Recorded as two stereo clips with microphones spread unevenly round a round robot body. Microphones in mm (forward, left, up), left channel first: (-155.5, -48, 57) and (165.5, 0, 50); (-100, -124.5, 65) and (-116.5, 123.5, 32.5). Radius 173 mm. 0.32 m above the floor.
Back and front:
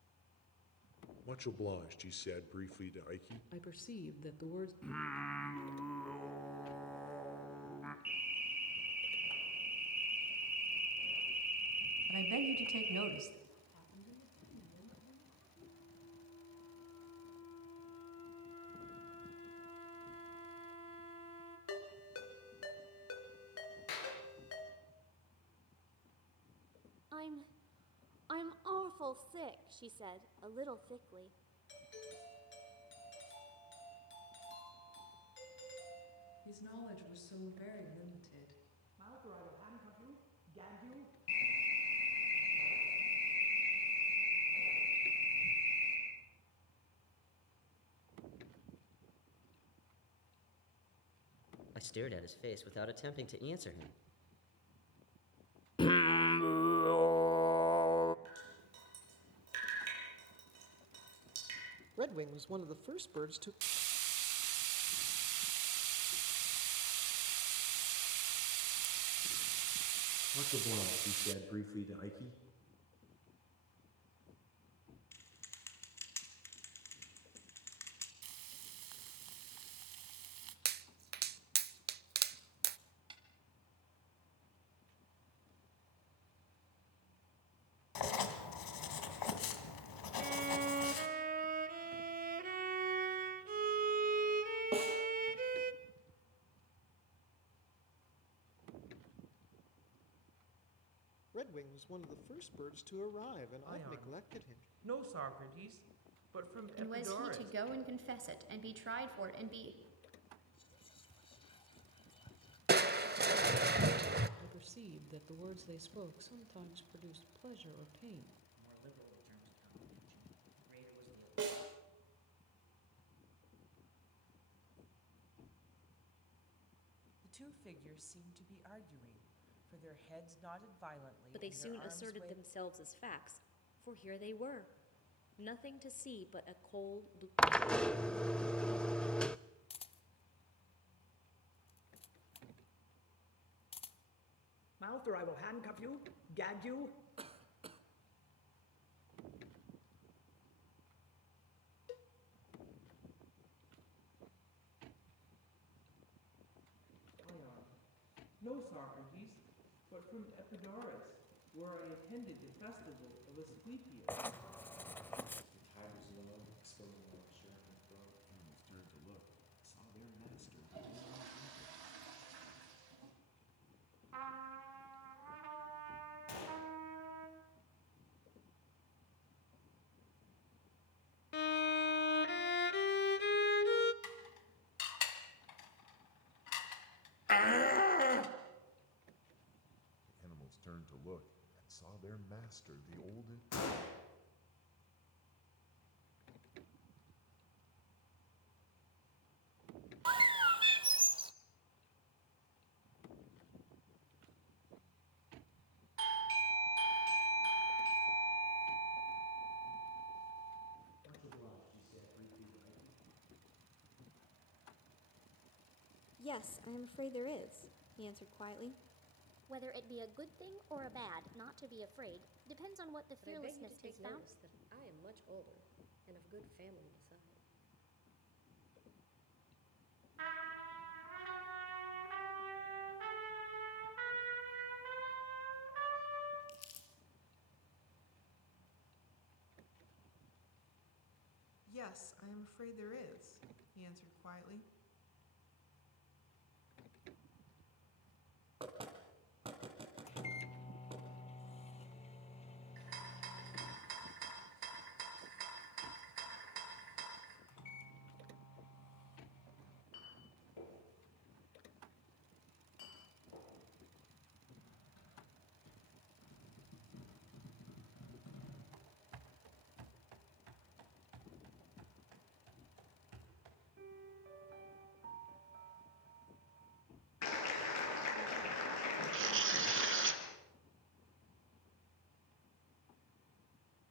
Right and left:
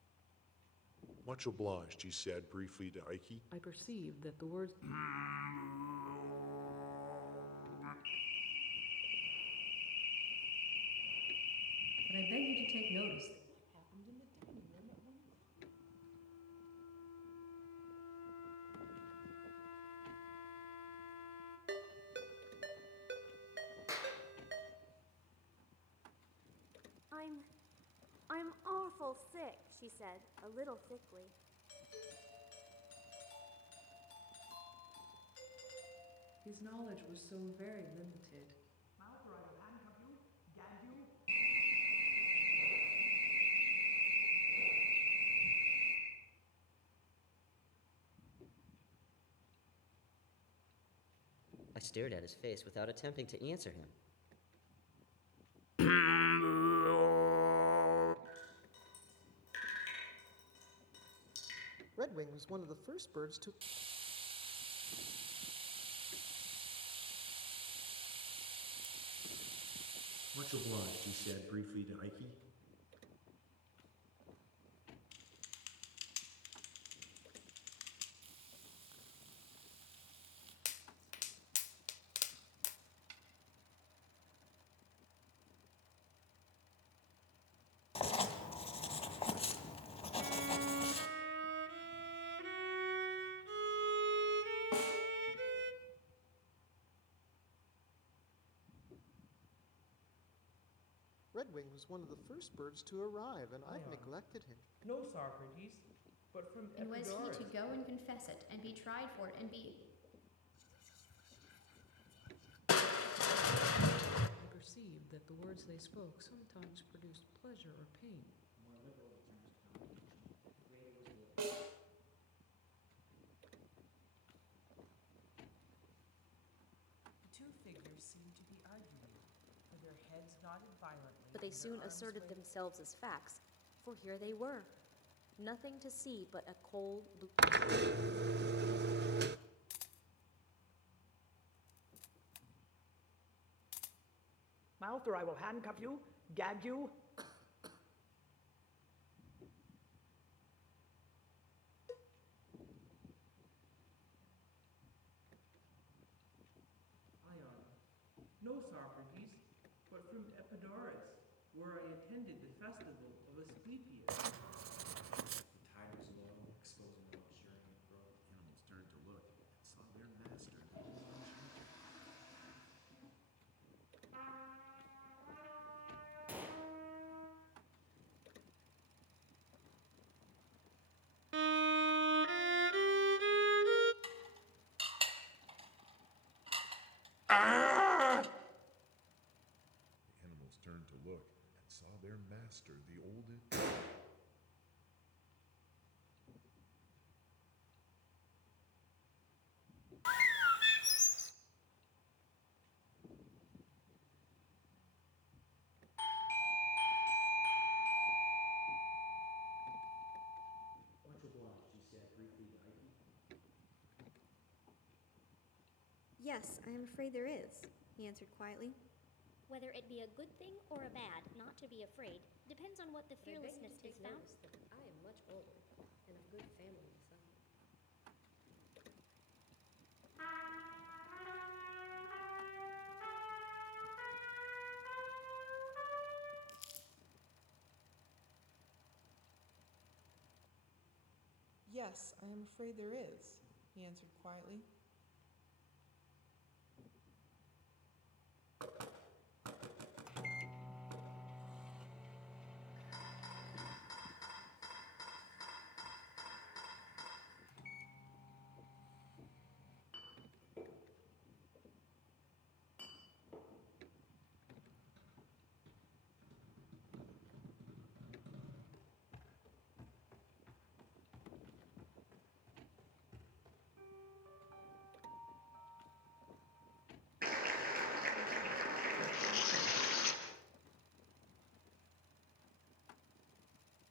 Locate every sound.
1.2 s a man speaking: 165° left, 1.2 m
3.5 s a woman speaking: straight behind, 1.3 m
4.8 s singing: 85° right, 2.5 m
8.1 s an alarm: 75° right, 9.5 m
12.1 s a woman speaking: 45° left, 2.5 m
13.5 s a woman speaking: 150° left, 2 m
15.6 s a flute: 100° right, 2.5 m
21.7 s a ringtone: 140° left, 2.5 m
23.9 s a clap: 170° left, 7 m
27.1 s a woman speaking: 55° left, 0.8 m
31.7 s a doorbell: 115° right, 7.5 m
36.5 s a woman speaking: 175° left, 6.5 m
39.0 s a woman speaking: 65° right, 4.5 m
41.3 s an alarm: 160° left, 7 m
51.8 s a man speaking: 130° right, 1.2 m
55.8 s singing: 100° right, 0.6 m
58.2 s dripping: 35° right, 9 m
62.0 s a man speaking: 60° left, 0.9 m
63.6 s frying: 30° left, 1.1 m
70.3 s a man speaking: 110° left, 4.5 m
75.1 s typing on a keyboard: 90° right, 1.9 m
78.2 s frying: 25° left, 2 m
80.7 s a pop: 30° right, 0.7 m
83.1 s a snare drum: 85° left, 1.9 m
88.0 s writing: 155° right, 2.5 m
90.2 s a violin: 70° left, 1.2 m
94.7 s a snare drum: 65° right, 5 m
101.3 s a man speaking: 155° right, 0.9 m
103.7 s a man speaking: 20° right, 2.5 m
106.8 s a woman speaking: 40° right, 2 m
110.5 s whispering: 100° right, 1.9 m
112.7 s crushing: 50° right, 1.0 m
114.4 s a woman speaking: 50° right, 1.5 m
118.6 s a man speaking: 15° left, 6 m
121.4 s a snare drum: 65° left, 6 m
127.2 s a woman speaking: 80° right, 2.0 m
131.3 s a woman speaking: 165° right, 1.0 m
137.4 s a drill: 100° left, 0.6 m
139.7 s a camera shutter: 100° right, 0.8 m
144.8 s a woman speaking: 160° left, 1.2 m
147.2 s a cough: 60° left, 1.3 m
151.9 s a cowbell: 170° right, 0.6 m
157.2 s a man speaking: 115° left, 6 m
164.1 s writing: 105° left, 0.6 m
165.5 s a man speaking: 100° right, 8.5 m
168.2 s a man speaking: 115° left, 4 m
170.7 s a toilet flushing: 5° right, 4 m
174.1 s a trumpet: 30° left, 4 m
176.3 s a gunshot: 175° left, 3.5 m
181.3 s a violin: 130° left, 0.6 m
184.0 s dishes clattering: 160° left, 1.9 m
187.3 s a shout: 175° left, 1.1 m
190.1 s a man speaking: 110° left, 1.2 m
193.5 s a gunshot: 140° left, 5 m
200.1 s a bird: 60° right, 0.6 m
206.0 s a doorbell: straight ahead, 2.5 m
211.1 s a man speaking: 135° right, 6 m
216.2 s a woman speaking: 110° right, 1.0 m
219.5 s a woman speaking: 50° right, 0.9 m
223.2 s a woman speaking: 40° right, 1.8 m
230.2 s a trumpet: straight ahead, 6.5 m
236.5 s crumpling: 130° right, 4 m
241.7 s a woman speaking: 155° left, 1.5 m
248.6 s knocking: 80° left, 3 m
250.1 s a microwave: 150° left, 0.6 m
252.8 s a rattle: 5° right, 6 m
257.5 s a microwave: 140° right, 3 m
259.9 s a clink: 170° right, 7 m
264.5 s cutlery clinking: 140° left, 8 m
268.7 s running footsteps: 20° right, 2 m; by 273.6 s 15° left, 5 m
273.8 s a piano: 70° left, 2 m
277.2 s a clap: 145° left, 6 m
279.1 s tearing paper: 45° right, 1.4 m